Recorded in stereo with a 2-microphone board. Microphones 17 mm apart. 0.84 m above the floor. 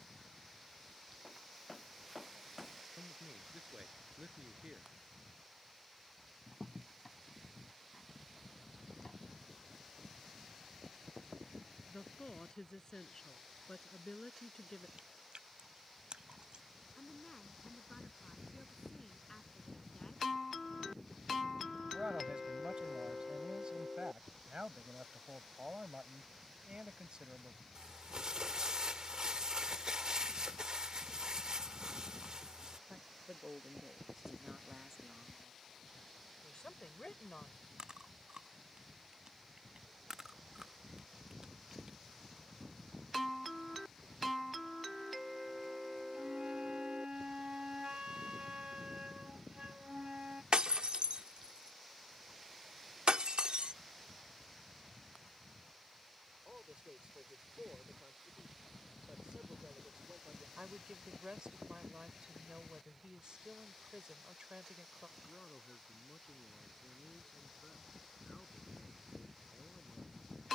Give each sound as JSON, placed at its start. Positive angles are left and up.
{"t": 1.2, "sound": "footsteps", "side_deg": -5}
{"t": 2.9, "sound": "a man speaking", "side_deg": -55}
{"t": 6.5, "sound": "a crack", "side_deg": 10}
{"t": 11.9, "sound": "a woman speaking", "side_deg": 45}
{"t": 15.0, "sound": "chewing", "side_deg": -65}
{"t": 17.0, "sound": "a woman speaking", "side_deg": 25}
{"t": 21.9, "sound": "a man speaking", "side_deg": -65}
{"t": 27.8, "sound": "crumpling", "side_deg": -45}
{"t": 32.9, "sound": "a woman speaking", "side_deg": -20}
{"t": 36.4, "sound": "a woman speaking", "side_deg": 50}
{"t": 37.8, "sound": "chewing", "side_deg": -50}
{"t": 40.1, "sound": "chewing", "side_deg": -30}
{"t": 46.1, "sound": "a flute", "side_deg": -70}
{"t": 50.5, "sound": "breaking glass", "side_deg": -70}
{"t": 56.5, "sound": "a man speaking", "side_deg": -70}
{"t": 60.6, "sound": "a woman speaking", "side_deg": -55}
{"t": 65.2, "sound": "a man speaking", "side_deg": 40}